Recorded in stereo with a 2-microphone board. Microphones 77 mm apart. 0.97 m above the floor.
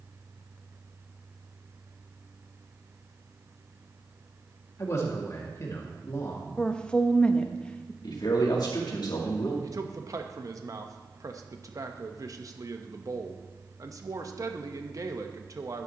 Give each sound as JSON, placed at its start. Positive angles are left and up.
{"t": 4.8, "sound": "a man speaking", "side_deg": 40, "distance_m": 2.0}
{"t": 6.6, "sound": "a woman speaking", "side_deg": 10, "distance_m": 0.9}
{"t": 8.0, "sound": "a man speaking", "side_deg": 70, "distance_m": 2.5}
{"t": 9.6, "sound": "a man speaking", "side_deg": -45, "distance_m": 1.0}